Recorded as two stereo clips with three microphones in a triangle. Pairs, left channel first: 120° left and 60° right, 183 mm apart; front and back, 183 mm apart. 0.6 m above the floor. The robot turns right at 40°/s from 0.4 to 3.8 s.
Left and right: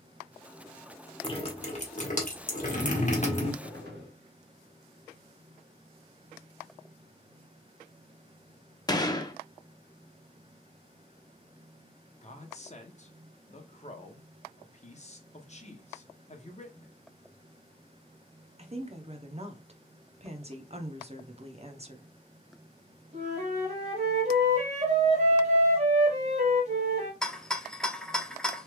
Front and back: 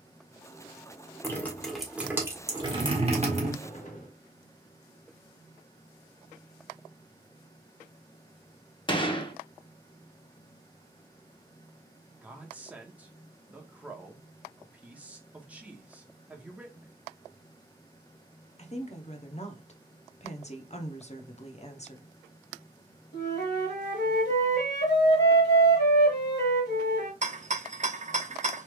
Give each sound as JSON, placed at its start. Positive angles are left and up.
{"t": 1.2, "sound": "dripping", "azimuth_deg": 70, "distance_m": 1.1}
{"t": 3.6, "sound": "a gunshot", "azimuth_deg": -55, "distance_m": 0.7}
{"t": 8.9, "sound": "a gunshot", "azimuth_deg": 55, "distance_m": 0.6}
{"t": 12.2, "sound": "a man speaking", "azimuth_deg": 100, "distance_m": 0.8}
{"t": 18.6, "sound": "a woman speaking", "azimuth_deg": -25, "distance_m": 0.8}
{"t": 23.1, "sound": "a flute", "azimuth_deg": -15, "distance_m": 1.5}
{"t": 27.2, "sound": "a rattle", "azimuth_deg": -155, "distance_m": 0.5}